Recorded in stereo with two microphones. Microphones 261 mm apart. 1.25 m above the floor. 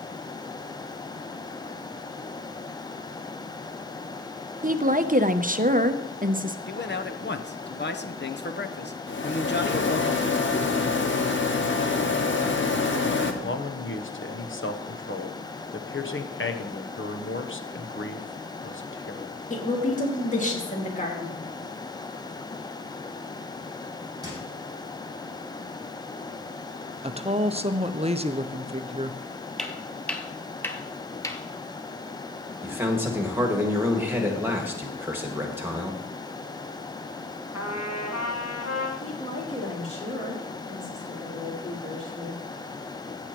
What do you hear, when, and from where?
4.6 s a woman speaking: 30° right (ahead or behind), 0.6 m
6.7 s a man speaking: 40° left (ahead or behind), 0.7 m
9.1 s a rattle: 45° left (ahead or behind), 1.2 m
13.4 s a man speaking: 50° left (ahead or behind), 0.9 m
19.5 s a woman speaking: 30° left (ahead or behind), 2 m
24.2 s a squeak: 15° right (ahead or behind), 5 m
27.0 s a woman speaking: 25° right (ahead or behind), 0.5 m
29.6 s footsteps: centre (ahead or behind), 1.6 m; by 31.4 s 15° left (ahead or behind), 1.2 m
32.6 s a man speaking: 10° right (ahead or behind), 1.9 m
37.5 s a trumpet: 75° left (ahead or behind), 1.6 m
39.0 s a woman speaking: 25° left (ahead or behind), 3.5 m